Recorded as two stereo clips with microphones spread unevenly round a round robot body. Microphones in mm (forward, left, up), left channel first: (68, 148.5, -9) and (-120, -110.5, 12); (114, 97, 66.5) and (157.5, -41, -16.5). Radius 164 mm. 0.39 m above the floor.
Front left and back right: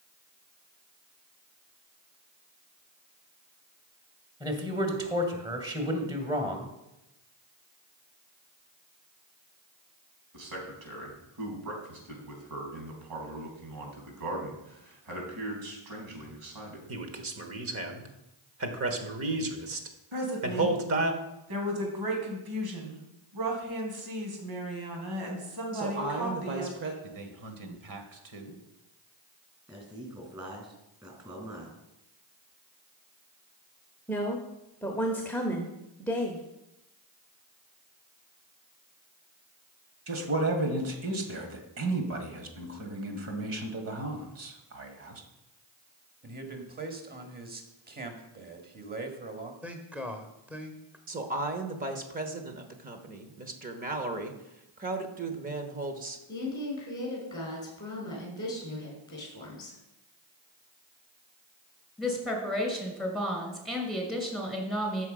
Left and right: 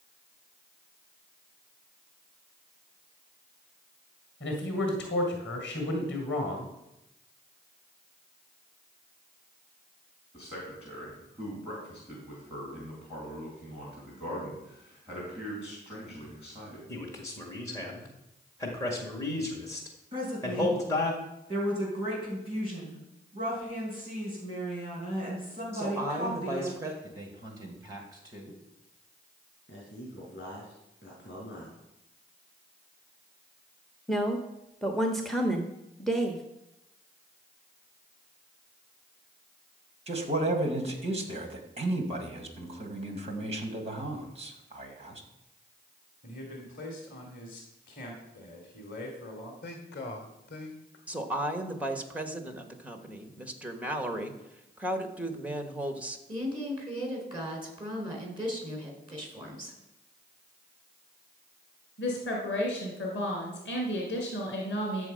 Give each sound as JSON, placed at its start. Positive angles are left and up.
{"t": 4.4, "sound": "a man speaking", "azimuth_deg": 155, "distance_m": 1.9}
{"t": 10.3, "sound": "a man speaking", "azimuth_deg": -145, "distance_m": 4.0}
{"t": 16.9, "sound": "a man speaking", "azimuth_deg": -150, "distance_m": 1.6}
{"t": 20.1, "sound": "a woman speaking", "azimuth_deg": -110, "distance_m": 3.5}
{"t": 25.7, "sound": "a woman speaking", "azimuth_deg": -80, "distance_m": 1.2}
{"t": 27.0, "sound": "a man speaking", "azimuth_deg": -105, "distance_m": 1.8}
{"t": 29.7, "sound": "a man speaking", "azimuth_deg": 160, "distance_m": 4.5}
{"t": 34.1, "sound": "a woman speaking", "azimuth_deg": -25, "distance_m": 1.0}
{"t": 40.1, "sound": "a man speaking", "azimuth_deg": -75, "distance_m": 1.9}
{"t": 46.2, "sound": "a man speaking", "azimuth_deg": 170, "distance_m": 1.7}
{"t": 49.6, "sound": "a man speaking", "azimuth_deg": 145, "distance_m": 1.3}
{"t": 51.1, "sound": "a woman speaking", "azimuth_deg": -70, "distance_m": 1.2}
{"t": 56.3, "sound": "a woman speaking", "azimuth_deg": -25, "distance_m": 4.5}
{"t": 62.0, "sound": "a woman speaking", "azimuth_deg": 140, "distance_m": 2.0}